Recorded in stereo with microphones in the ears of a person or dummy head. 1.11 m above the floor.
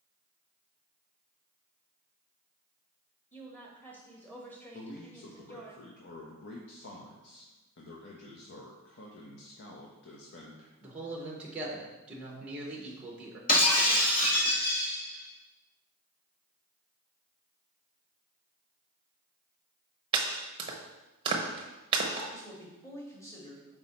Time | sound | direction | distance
3.3 | a woman speaking | 10° left (ahead or behind) | 1.3 m
4.7 | a man speaking | 65° left (ahead or behind) | 0.9 m
10.8 | a man speaking | 5° right (ahead or behind) | 1.2 m
13.5 | breaking glass | 45° left (ahead or behind) | 1.4 m
20.1 | chopping | 30° right (ahead or behind) | 1.0 m
22.3 | a man speaking | 15° left (ahead or behind) | 1.7 m